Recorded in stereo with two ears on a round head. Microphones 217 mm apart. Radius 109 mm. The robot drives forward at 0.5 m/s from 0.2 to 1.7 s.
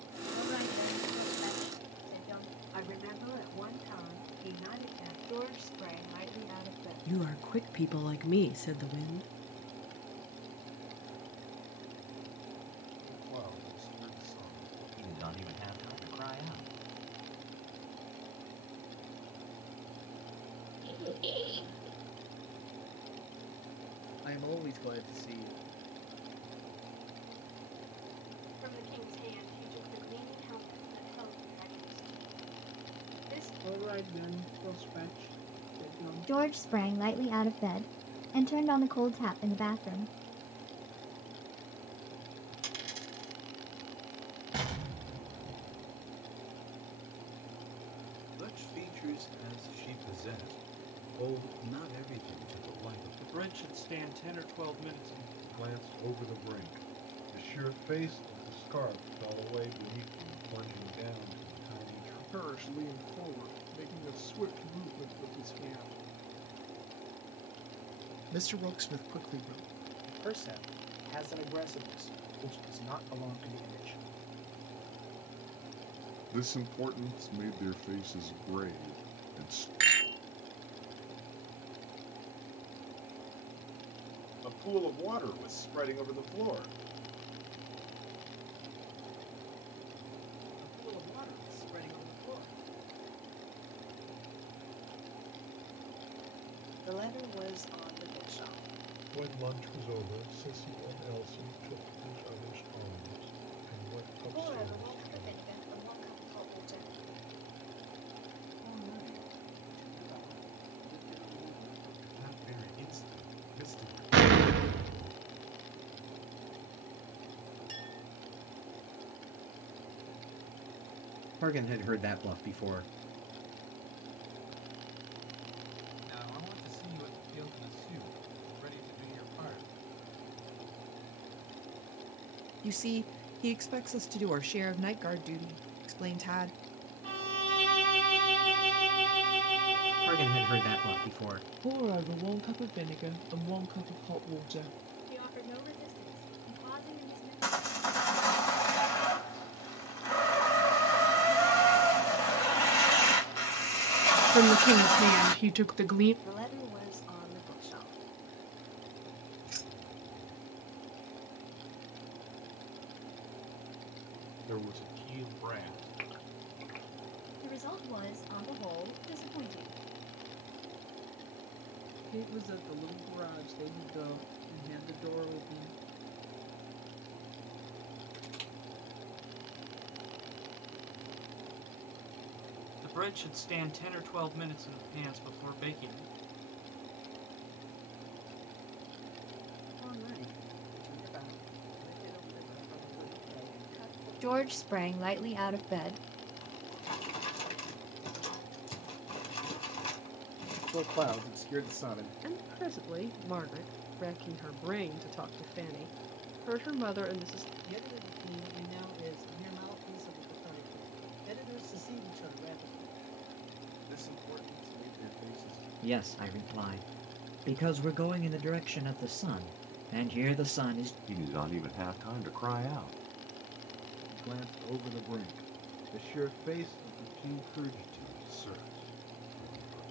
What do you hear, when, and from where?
0.3 s a woman speaking: 60° left (ahead or behind), 1.2 m; by 2.5 s 55° left (ahead or behind), 1.3 m
2.7 s a woman speaking: 50° right (ahead or behind), 2 m
5.3 s a woman speaking: 50° right (ahead or behind), 3.5 m
7.1 s a woman speaking: 45° left (ahead or behind), 0.6 m
13.0 s a man speaking: 40° right (ahead or behind), 3.5 m
15.0 s a man speaking: 40° right (ahead or behind), 3.5 m
20.8 s a squeak: 20° right (ahead or behind), 0.6 m
24.2 s a man speaking: 45° left (ahead or behind), 0.8 m
28.6 s a woman speaking: 45° right (ahead or behind), 3 m
33.6 s a woman speaking: 30° right (ahead or behind), 2.5 m
36.3 s a woman speaking: 10° left (ahead or behind), 0.5 m
42.6 s a dropped coin: 45° right (ahead or behind), 3 m
44.5 s an explosion: 20° right (ahead or behind), 1.1 m
48.4 s a man speaking: 55° right (ahead or behind), 2.5 m
53.2 s a man speaking: 25° right (ahead or behind), 1.0 m
55.4 s a man speaking: 40° right (ahead or behind), 3 m
62.3 s a woman speaking: 5° left (ahead or behind), 1.0 m
68.3 s a man speaking: 45° right (ahead or behind), 0.5 m
70.1 s a man speaking: 5° right (ahead or behind), 1.8 m
76.3 s a man speaking: 35° right (ahead or behind), 0.6 m
79.8 s a rattle: 50° right (ahead or behind), 3.5 m
84.4 s a man speaking: 15° left (ahead or behind), 1.4 m
90.6 s a man speaking: 30° right (ahead or behind), 1.8 m
96.8 s a woman speaking: 25° right (ahead or behind), 3.5 m
99.1 s a man speaking: 35° right (ahead or behind), 3.5 m
104.3 s a woman speaking: 40° right (ahead or behind), 3 m
108.5 s a woman speaking: 25° right (ahead or behind), 3.5 m
112.0 s a man speaking: 50° right (ahead or behind), 2.5 m
114.1 s an explosion: 45° right (ahead or behind), 0.6 m
117.7 s a clink: 25° right (ahead or behind), 2.5 m
121.4 s a man speaking: 35° right (ahead or behind), 0.7 m
126.1 s a man speaking: 40° right (ahead or behind), 3.5 m
132.6 s a woman speaking: 35° right (ahead or behind), 0.6 m
137.0 s a violin: 5° left (ahead or behind), 1.6 m
140.1 s a man speaking: 70° right (ahead or behind), 1.6 m
141.6 s a woman speaking: 25° right (ahead or behind), 0.7 m
145.1 s a woman speaking: 35° left (ahead or behind), 1.1 m
147.4 s sawing: 15° left (ahead or behind), 1.5 m
154.3 s a woman speaking: 45° right (ahead or behind), 0.8 m
156.2 s a woman speaking: 5° left (ahead or behind), 1.1 m
159.4 s keys jangling: 35° right (ahead or behind), 3.5 m
164.5 s a man speaking: 35° right (ahead or behind), 3 m
166.0 s a gasp: 5° left (ahead or behind), 1.0 m
167.4 s a woman speaking: 25° left (ahead or behind), 1.1 m
172.1 s a woman speaking: 45° right (ahead or behind), 0.8 m
178.1 s crushing: 30° right (ahead or behind), 2.5 m
182.8 s a man speaking: 60° right (ahead or behind), 2 m
189.7 s a woman speaking: 5° right (ahead or behind), 1.8 m
194.2 s a woman speaking: centre (ahead or behind), 1.2 m
196.4 s a drawer: 25° left (ahead or behind), 1.3 m
200.7 s a man speaking: 10° right (ahead or behind), 0.9 m
202.2 s a woman speaking: 5° right (ahead or behind), 0.7 m
207.7 s a man speaking: 40° right (ahead or behind), 2.5 m
213.9 s a man speaking: 40° right (ahead or behind), 1.3 m
215.8 s a man speaking: 30° right (ahead or behind), 0.7 m
221.1 s a man speaking: 10° right (ahead or behind), 0.7 m
224.1 s a man speaking: 5° right (ahead or behind), 0.7 m
227.2 s a man speaking: 65° left (ahead or behind), 1.9 m